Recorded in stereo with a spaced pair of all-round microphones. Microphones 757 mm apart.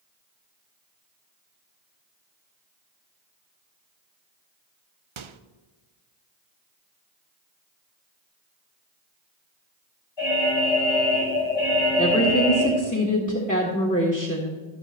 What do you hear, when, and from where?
5.2 s a microwave: 45° right (ahead or behind), 0.5 m
10.2 s an alarm: 35° left (ahead or behind), 4.5 m
12.0 s a woman speaking: 10° left (ahead or behind), 1.6 m